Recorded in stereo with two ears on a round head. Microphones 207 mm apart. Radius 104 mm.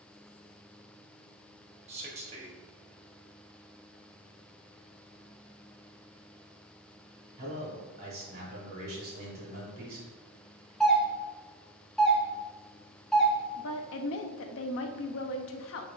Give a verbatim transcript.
sixty. Hello, I snapped ungraciously into the mouthpiece. But admit that they might be willing to help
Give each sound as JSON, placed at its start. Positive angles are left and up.
{"t": 1.9, "sound": "a man speaking", "side_deg": -30, "distance_m": 1.0}
{"t": 7.4, "sound": "a man speaking", "side_deg": -45, "distance_m": 1.7}
{"t": 10.8, "sound": "a doorbell", "side_deg": 0, "distance_m": 0.8}
{"t": 13.6, "sound": "a woman speaking", "side_deg": 60, "distance_m": 0.5}